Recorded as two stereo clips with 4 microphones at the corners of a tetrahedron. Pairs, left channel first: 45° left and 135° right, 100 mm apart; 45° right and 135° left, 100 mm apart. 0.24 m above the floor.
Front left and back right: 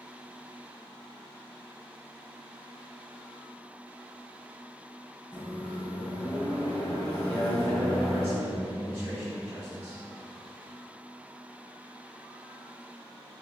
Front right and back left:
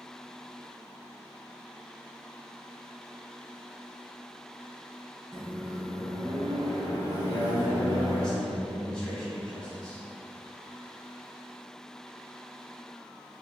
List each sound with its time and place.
5.3 s a microwave: 20° right, 1.3 m
7.3 s a man speaking: 115° right, 1.1 m